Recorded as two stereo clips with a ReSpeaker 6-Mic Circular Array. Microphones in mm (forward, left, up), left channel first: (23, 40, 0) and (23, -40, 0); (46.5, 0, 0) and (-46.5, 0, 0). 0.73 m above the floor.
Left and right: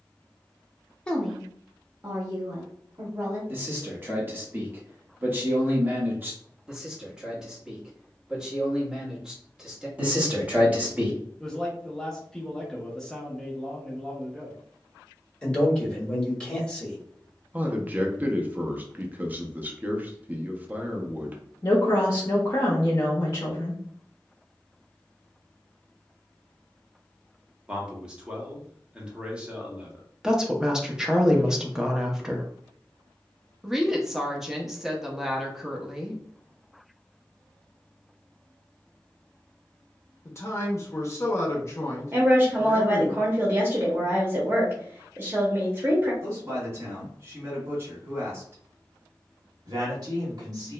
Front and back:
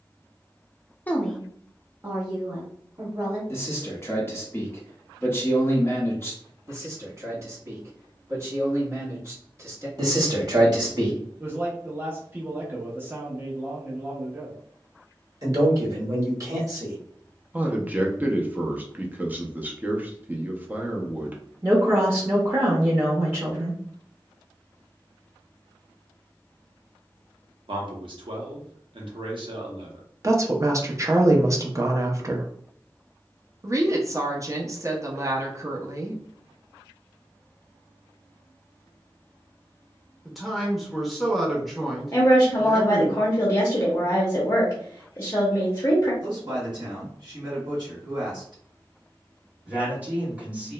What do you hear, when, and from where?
1.1 s a woman speaking: 30° left, 0.5 m; by 3.4 s 130° right, 1.6 m
3.5 s a man speaking: 45° right, 1.0 m
6.7 s a man speaking: 165° right, 1.0 m
10.0 s a man speaking: 155° right, 1.2 m
11.4 s a man speaking: 165° left, 0.6 m
15.4 s a man speaking: 160° left, 1.1 m
17.5 s a man speaking: 130° right, 0.5 m
21.6 s a woman speaking: 125° left, 0.6 m
27.7 s a man speaking: 170° right, 0.9 m
30.2 s a woman speaking: 165° right, 0.5 m
33.6 s a woman speaking: 175° right, 0.6 m
40.2 s a man speaking: 90° left, 0.5 m
42.1 s a woman speaking: 45° right, 0.7 m
46.2 s a man speaking: 145° right, 1.8 m
49.6 s a man speaking: 110° right, 1.8 m